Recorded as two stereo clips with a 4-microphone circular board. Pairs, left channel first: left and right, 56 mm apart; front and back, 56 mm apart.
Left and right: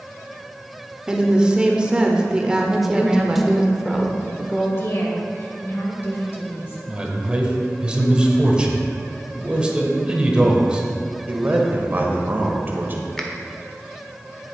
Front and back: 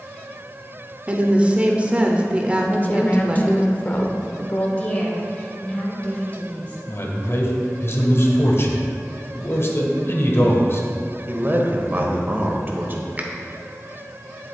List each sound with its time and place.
1.1 s a woman speaking: 145° right, 0.9 m
2.7 s a woman speaking: 5° right, 0.9 m
4.8 s a woman speaking: 60° left, 2 m
6.9 s a man speaking: 20° right, 1.3 m
11.3 s a man speaking: 135° right, 1.2 m
13.2 s a finger snap: 170° left, 0.9 m